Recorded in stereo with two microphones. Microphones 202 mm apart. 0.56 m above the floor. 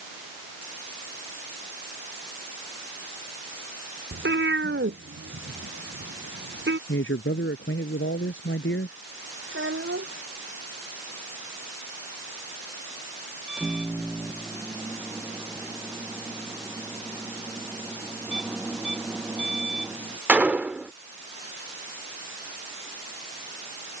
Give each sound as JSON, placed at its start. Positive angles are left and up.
{"t": 4.1, "sound": "a cat meowing", "side_deg": -65}
{"t": 6.9, "sound": "a man speaking", "side_deg": 65}
{"t": 9.5, "sound": "a child speaking", "side_deg": -70}
{"t": 13.5, "sound": "a microwave", "side_deg": -5}
{"t": 20.3, "sound": "a gunshot", "side_deg": -5}